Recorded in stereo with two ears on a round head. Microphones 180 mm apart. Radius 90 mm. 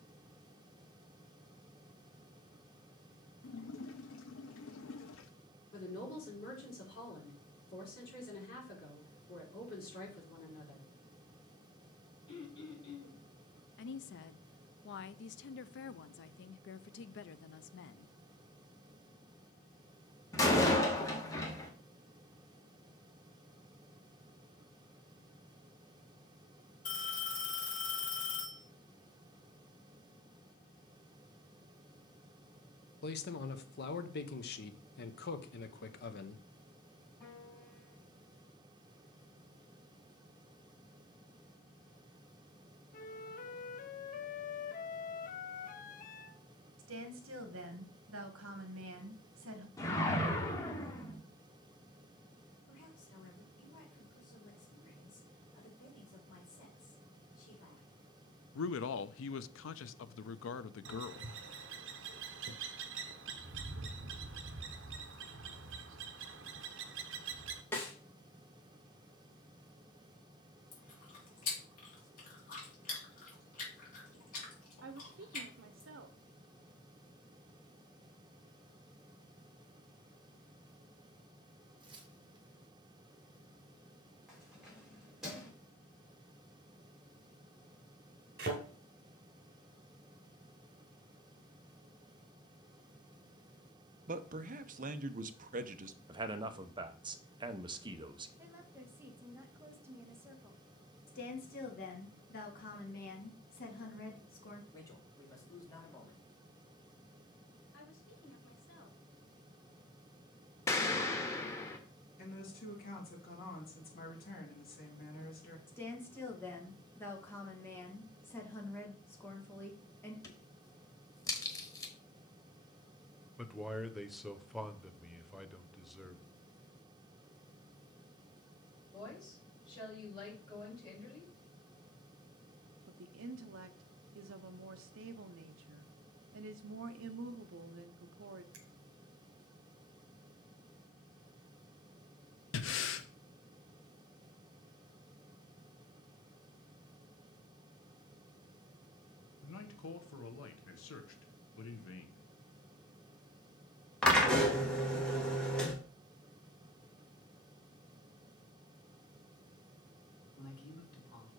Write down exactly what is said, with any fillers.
For the nobles and merchants of Holland, four centuries and a half ago, were at open strife with one another. And he said, "Why, these tender fair ones, I think, bear fatigue better than us men." Place them on a floured baking sheet and cook in a quick oven. "Stand still then, thou common man," said "Perhaps, however, you might from personal experience of the failings of my sex," she laughed. Through it all, he was conscious of the regard of the girl. I was speaking of myself. But perhaps Lanyard was prejudiced. I've had enough of bats and mosquitoes. They left their seats and got close to me in a circle. "Stand still then, thou common man," said Hunred, scornfully. "Rachel, we must lose not a moment." I was speaking of myself. "And those two accounts have gone on since my return in the same manner as during." "Stand still then, thou common man," said Hunred, scornfully, and... "But why are they so fond of me if I don't deserve it?" "Boys, shall you like going to Enderley?" "But the intellect is of a more stable nature, and is more immovable than corporeal." The knight called for a light and searched, but in vain. When I came up to Pomfrey,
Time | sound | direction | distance
3.4 | a splash | 70° left (ahead or behind) | 0.6 m
5.7 | a woman speaking | 50° left (ahead or behind) | 4 m
12.3 | throat clearing | 25° left (ahead or behind) | 4.5 m
13.8 | a woman speaking | 60° left (ahead or behind) | 0.5 m
20.3 | a door slam | 15° left (ahead or behind) | 1.6 m
26.9 | a phone ringing | 45° left (ahead or behind) | 4 m
33.0 | a man speaking | 55° left (ahead or behind) | 0.9 m
37.2 | a piano | 20° left (ahead or behind) | 5 m
42.9 | a flute | 40° left (ahead or behind) | 0.8 m
46.8 | a woman speaking | 75° right (ahead or behind) | 1.5 m
49.8 | a whoosh | 15° left (ahead or behind) | 1.3 m
52.7 | a woman speaking | 65° left (ahead or behind) | 2.5 m
58.5 | a man speaking | 70° left (ahead or behind) | 0.5 m
60.9 | a bird | 70° right (ahead or behind) | 0.8 m
67.7 | a snare drum | 10° left (ahead or behind) | 2.0 m
70.7 | chewing | 45° left (ahead or behind) | 3 m
74.8 | a woman speaking | 65° right (ahead or behind) | 0.6 m
81.8 | tearing paper | 25° right (ahead or behind) | 1.3 m
84.3 | keys jangling | 5° right (ahead or behind) | 3.5 m
88.4 | a thud | 50° right (ahead or behind) | 2.5 m
94.1 | a man speaking | 40° right (ahead or behind) | 0.6 m
96.1 | a man speaking | 25° right (ahead or behind) | 0.7 m
98.4 | a woman speaking | 15° right (ahead or behind) | 1.4 m
101.1 | a woman speaking | 50° left (ahead or behind) | 2 m
104.7 | a man speaking | 15° left (ahead or behind) | 2.5 m
107.7 | a woman speaking | 70° left (ahead or behind) | 2.5 m
110.7 | an explosion | 15° left (ahead or behind) | 1.1 m
112.2 | a woman speaking | 50° left (ahead or behind) | 2.5 m
115.7 | a woman speaking | 10° left (ahead or behind) | 1.7 m
120.2 | a crack | 15° left (ahead or behind) | 1.2 m
123.4 | a man speaking | centre (ahead or behind) | 0.6 m
128.9 | a woman speaking | 20° left (ahead or behind) | 5.5 m
132.8 | a woman speaking | 70° right (ahead or behind) | 0.6 m
138.5 | a finger snap | 80° right | 1.4 m
142.5 | breathing | 65° left (ahead or behind) | 0.8 m
149.4 | a man speaking | 75° left (ahead or behind) | 1.1 m
154.0 | a drill | 5° left (ahead or behind) | 1.7 m
160.4 | a man speaking | 55° left (ahead or behind) | 3 m